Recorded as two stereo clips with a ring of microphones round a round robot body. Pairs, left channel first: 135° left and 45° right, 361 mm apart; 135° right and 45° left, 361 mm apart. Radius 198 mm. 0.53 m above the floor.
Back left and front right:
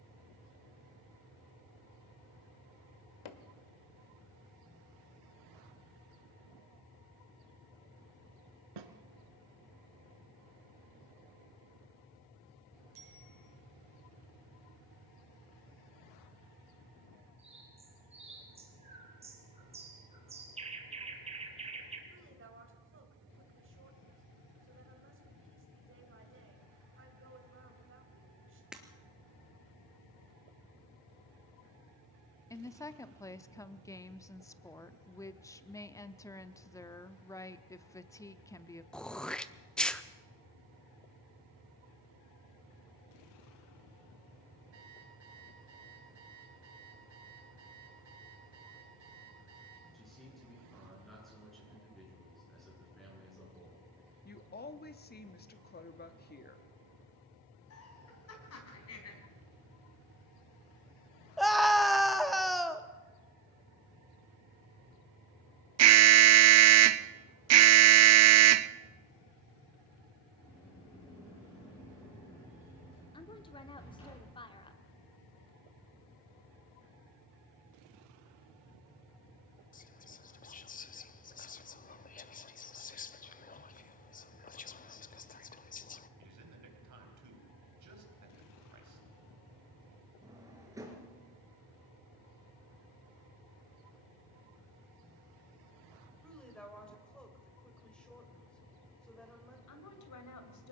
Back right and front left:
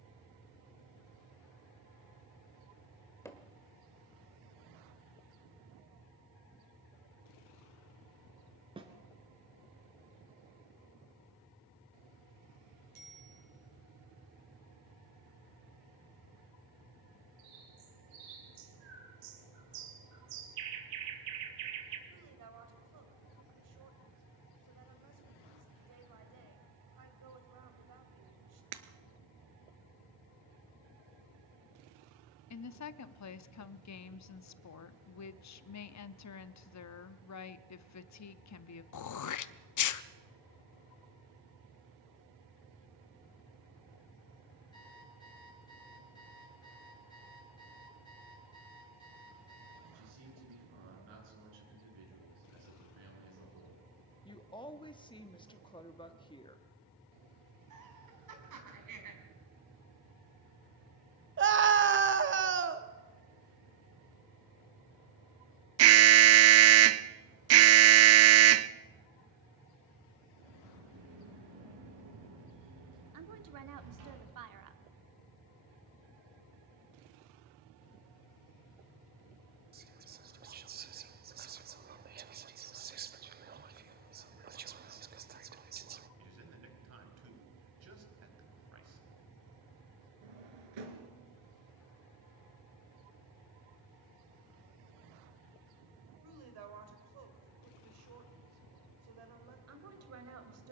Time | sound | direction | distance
3.2 | hammering | 140° left | 1.4 m
8.8 | a snare drum | 30° right | 1.6 m
12.9 | a bicycle bell | 10° left | 8 m
17.4 | a bird | 30° left | 2.5 m
22.1 | a woman speaking | 10° left | 3 m
28.7 | breaking glass | 45° left | 1.4 m
32.5 | a woman speaking | 145° right | 0.8 m
38.9 | throat clearing | 140° right | 0.7 m
44.7 | an alarm clock | 55° right | 5.5 m
49.9 | a man speaking | 45° left | 9 m
54.2 | a woman speaking | 160° left | 1.2 m
57.7 | laughter | 85° left | 4.5 m
61.4 | a scream | 45° left | 1.4 m
65.8 | an alarm | straight ahead | 0.6 m
70.4 | a sliding door | 60° left | 9.5 m
73.1 | a woman speaking | 60° left | 1.4 m
79.7 | whispering | 85° left | 0.7 m
86.2 | a man speaking | 5° right | 4 m
90.2 | a drawer | 35° left | 3 m
96.2 | a woman speaking | 50° left | 3 m
99.7 | a woman speaking | 95° left | 3 m